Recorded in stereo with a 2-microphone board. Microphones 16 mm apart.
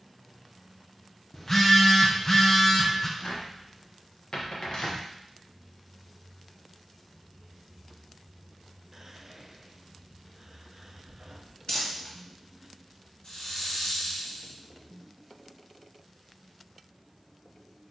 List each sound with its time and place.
1.3 s a phone buzzing: 30° left (ahead or behind), 0.8 m
3.2 s a cupboard door: 75° left (ahead or behind), 0.9 m
8.9 s whispering: 25° right (ahead or behind), 0.6 m
11.7 s crumpling: 35° left (ahead or behind), 1.6 m
13.2 s a hiss: 80° left, 1.7 m